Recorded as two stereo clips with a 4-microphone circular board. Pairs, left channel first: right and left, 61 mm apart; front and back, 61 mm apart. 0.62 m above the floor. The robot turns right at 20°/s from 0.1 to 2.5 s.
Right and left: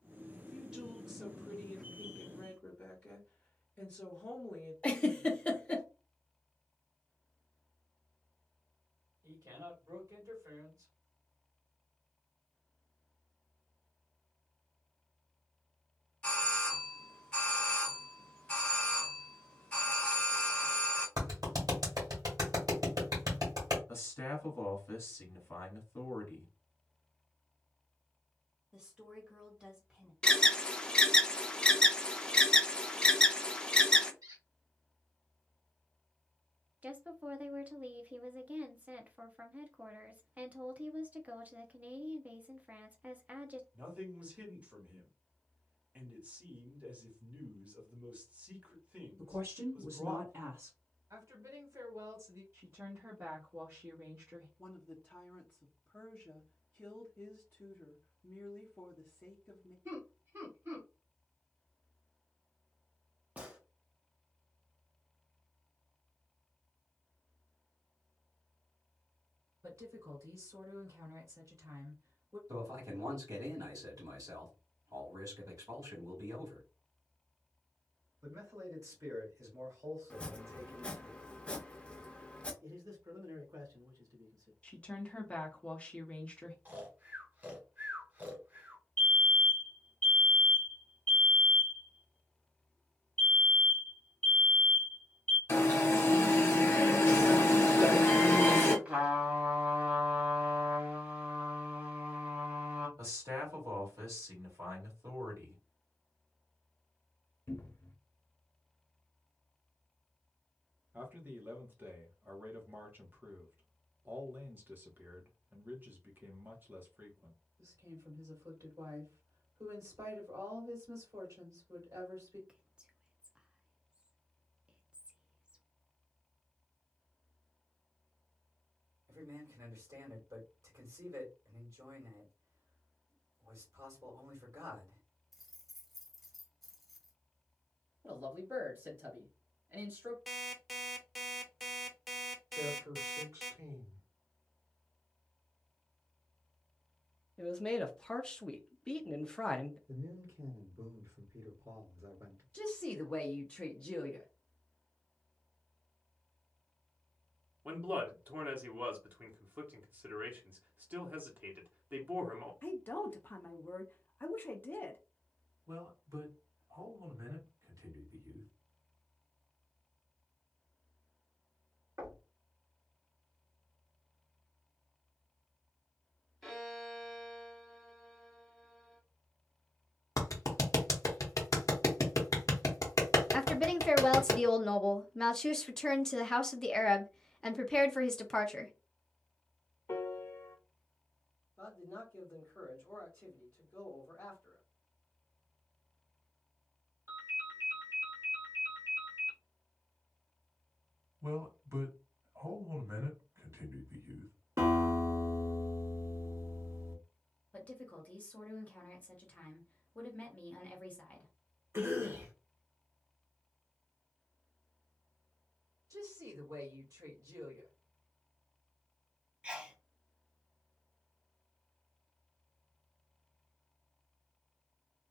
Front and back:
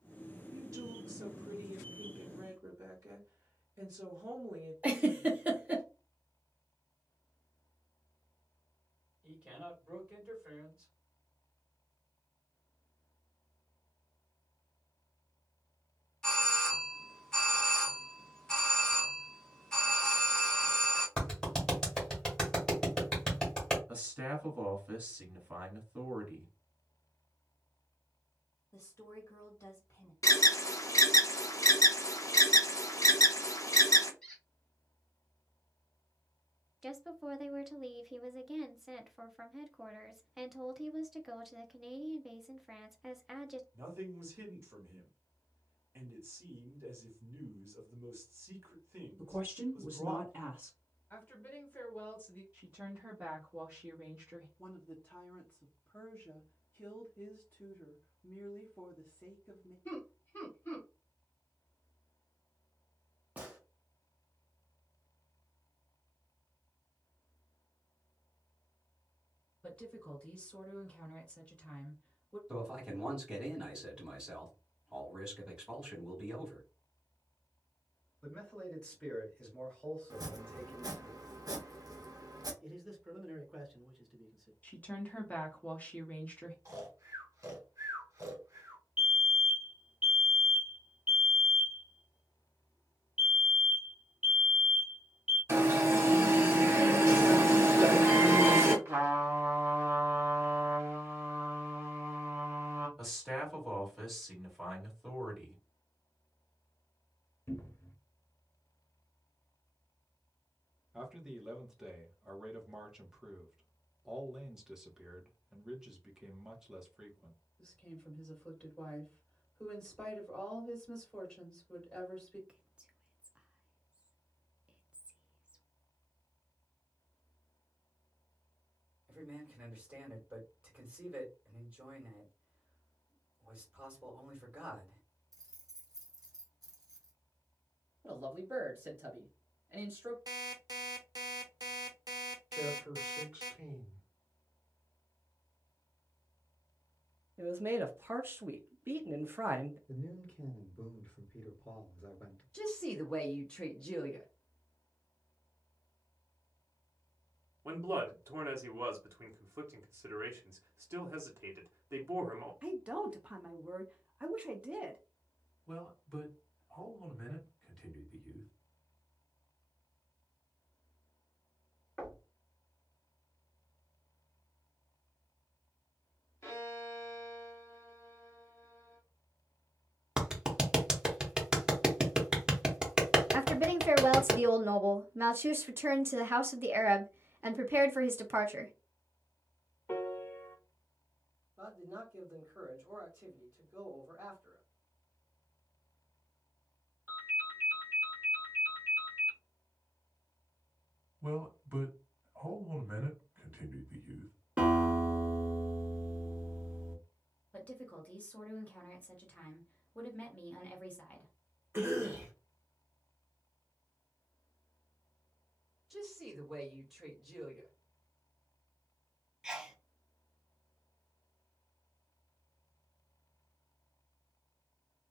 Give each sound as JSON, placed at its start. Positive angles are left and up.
{"t": 0.5, "sound": "a woman speaking", "azimuth_deg": 165, "distance_m": 1.1}
{"t": 4.8, "sound": "a giggle", "azimuth_deg": -135, "distance_m": 1.0}
{"t": 9.2, "sound": "a man speaking", "azimuth_deg": 110, "distance_m": 2.0}
{"t": 16.2, "sound": "a doorbell", "azimuth_deg": -55, "distance_m": 1.2}
{"t": 21.2, "sound": "a clap", "azimuth_deg": 80, "distance_m": 2.0}
{"t": 23.9, "sound": "a man speaking", "azimuth_deg": -125, "distance_m": 1.7}
{"t": 28.7, "sound": "a woman speaking", "azimuth_deg": 15, "distance_m": 1.3}
{"t": 30.2, "sound": "an alarm", "azimuth_deg": -15, "distance_m": 0.5}
{"t": 34.2, "sound": "a squeak", "azimuth_deg": 85, "distance_m": 1.8}
{"t": 36.8, "sound": "a woman speaking", "azimuth_deg": 95, "distance_m": 0.6}
{"t": 43.7, "sound": "a man speaking", "azimuth_deg": 150, "distance_m": 1.5}
{"t": 49.2, "sound": "a woman speaking", "azimuth_deg": 130, "distance_m": 2.0}
{"t": 51.1, "sound": "a woman speaking", "azimuth_deg": 60, "distance_m": 1.7}
{"t": 52.5, "sound": "a woman speaking", "azimuth_deg": 125, "distance_m": 1.1}
{"t": 54.6, "sound": "a woman speaking", "azimuth_deg": -40, "distance_m": 0.8}
{"t": 59.9, "sound": "laughter", "azimuth_deg": 50, "distance_m": 1.5}
{"t": 63.4, "sound": "a gunshot", "azimuth_deg": 135, "distance_m": 1.1}
{"t": 69.6, "sound": "a woman speaking", "azimuth_deg": 70, "distance_m": 2.5}
{"t": 72.5, "sound": "a man speaking", "azimuth_deg": 105, "distance_m": 2.0}
{"t": 78.2, "sound": "a man speaking", "azimuth_deg": 75, "distance_m": 2.5}
{"t": 80.1, "sound": "chopping", "azimuth_deg": -165, "distance_m": 0.7}
{"t": 82.6, "sound": "a man speaking", "azimuth_deg": 95, "distance_m": 1.5}
{"t": 84.6, "sound": "a woman speaking", "azimuth_deg": -40, "distance_m": 1.0}
{"t": 86.7, "sound": "snoring", "azimuth_deg": 145, "distance_m": 1.2}
{"t": 89.0, "sound": "a fire alarm", "azimuth_deg": -125, "distance_m": 1.9}
{"t": 95.5, "sound": "an alarm", "azimuth_deg": -140, "distance_m": 1.3}
{"t": 98.8, "sound": "a trumpet", "azimuth_deg": 145, "distance_m": 1.8}
{"t": 103.0, "sound": "a man speaking", "azimuth_deg": 90, "distance_m": 2.5}
{"t": 107.5, "sound": "a cupboard door", "azimuth_deg": -45, "distance_m": 1.0}
{"t": 110.9, "sound": "a man speaking", "azimuth_deg": 105, "distance_m": 1.1}
{"t": 117.6, "sound": "a woman speaking", "azimuth_deg": 80, "distance_m": 2.5}
{"t": 122.5, "sound": "whispering", "azimuth_deg": 135, "distance_m": 0.5}
{"t": 129.1, "sound": "a man speaking", "azimuth_deg": 115, "distance_m": 2.0}
{"t": 135.3, "sound": "keys jangling", "azimuth_deg": 180, "distance_m": 1.1}
{"t": 138.0, "sound": "a man speaking", "azimuth_deg": 135, "distance_m": 1.9}
{"t": 140.3, "sound": "an alarm clock", "azimuth_deg": 180, "distance_m": 0.9}
{"t": 142.5, "sound": "a man speaking", "azimuth_deg": 110, "distance_m": 2.0}
{"t": 147.4, "sound": "a man speaking", "azimuth_deg": -160, "distance_m": 0.6}
{"t": 149.9, "sound": "a man speaking", "azimuth_deg": 70, "distance_m": 2.5}
{"t": 152.5, "sound": "a woman speaking", "azimuth_deg": -45, "distance_m": 0.7}
{"t": 157.7, "sound": "a man speaking", "azimuth_deg": 140, "distance_m": 1.2}
{"t": 162.6, "sound": "a woman speaking", "azimuth_deg": -120, "distance_m": 0.6}
{"t": 165.7, "sound": "a man speaking", "azimuth_deg": 80, "distance_m": 2.5}
{"t": 172.0, "sound": "knocking", "azimuth_deg": 75, "distance_m": 1.3}
{"t": 176.4, "sound": "a violin", "azimuth_deg": -5, "distance_m": 1.5}
{"t": 180.2, "sound": "a clap", "azimuth_deg": -100, "distance_m": 0.8}
{"t": 183.3, "sound": "a woman speaking", "azimuth_deg": -165, "distance_m": 0.6}
{"t": 189.9, "sound": "a piano", "azimuth_deg": -50, "distance_m": 0.5}
{"t": 191.6, "sound": "a man speaking", "azimuth_deg": -140, "distance_m": 1.4}
{"t": 197.1, "sound": "a ringtone", "azimuth_deg": 130, "distance_m": 1.4}
{"t": 201.2, "sound": "a man speaking", "azimuth_deg": 120, "distance_m": 2.5}
{"t": 204.6, "sound": "a guitar", "azimuth_deg": 115, "distance_m": 1.9}
{"t": 207.5, "sound": "a woman speaking", "azimuth_deg": -45, "distance_m": 1.3}
{"t": 211.7, "sound": "a cough", "azimuth_deg": 130, "distance_m": 1.8}
{"t": 215.9, "sound": "a woman speaking", "azimuth_deg": 95, "distance_m": 1.8}
{"t": 219.4, "sound": "a sneeze", "azimuth_deg": 120, "distance_m": 0.7}